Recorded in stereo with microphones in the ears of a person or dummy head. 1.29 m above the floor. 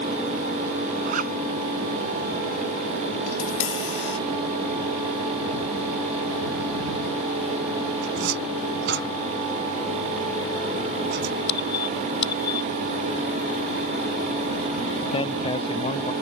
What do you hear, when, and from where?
1.1 s a zipper: 50° right (ahead or behind)
3.3 s tapping: 90° left
8.0 s a cupboard door: 65° right (ahead or behind)
11.5 s a squeak: 65° left (ahead or behind)
15.1 s a man speaking: 30° left (ahead or behind)